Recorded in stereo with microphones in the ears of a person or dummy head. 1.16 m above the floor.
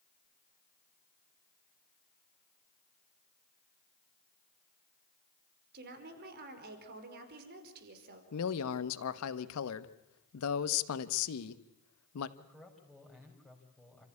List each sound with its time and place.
5.7 s a woman speaking: 60° right (ahead or behind), 4.5 m
8.3 s a man speaking: 75° left (ahead or behind), 1.3 m
12.4 s a man speaking: 5° left (ahead or behind), 4 m